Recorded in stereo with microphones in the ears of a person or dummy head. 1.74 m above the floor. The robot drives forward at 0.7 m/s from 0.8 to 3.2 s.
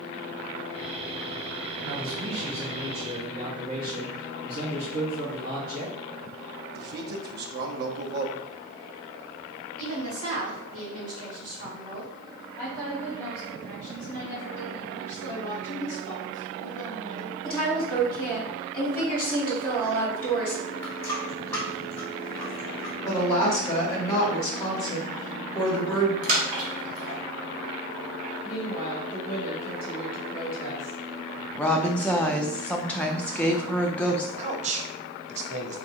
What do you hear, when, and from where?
1.8 s a man speaking: 60° right (ahead or behind), 1.6 m; by 5.9 s 40° right (ahead or behind), 2 m
6.8 s a man speaking: 45° right (ahead or behind), 0.8 m
9.8 s a woman speaking: 30° right (ahead or behind), 1.9 m
12.6 s a woman speaking: 10° left (ahead or behind), 2 m
15.3 s a woman speaking: 30° left (ahead or behind), 1.3 m
17.4 s a woman speaking: 10° left (ahead or behind), 2 m
20.8 s a running tap: 20° left (ahead or behind), 1.8 m
23.1 s a woman speaking: 25° left (ahead or behind), 1.5 m
26.2 s a splash: 35° right (ahead or behind), 1.7 m
28.4 s a woman speaking: 40° left (ahead or behind), 1.4 m
31.6 s a woman speaking: 15° left (ahead or behind), 0.6 m
34.4 s a man speaking: 45° right (ahead or behind), 0.8 m